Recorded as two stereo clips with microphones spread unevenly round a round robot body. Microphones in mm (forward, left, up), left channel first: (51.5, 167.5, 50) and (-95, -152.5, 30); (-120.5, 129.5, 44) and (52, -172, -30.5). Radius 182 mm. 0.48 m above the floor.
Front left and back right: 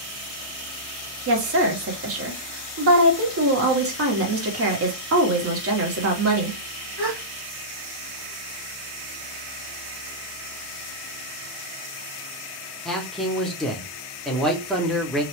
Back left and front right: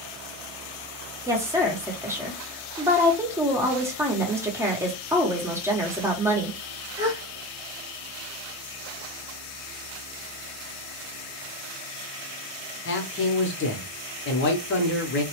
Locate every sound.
1.3 s a woman speaking: 125° right, 0.9 m
7.0 s a gasp: 125° right, 1.8 m
12.8 s a man speaking: 160° left, 0.7 m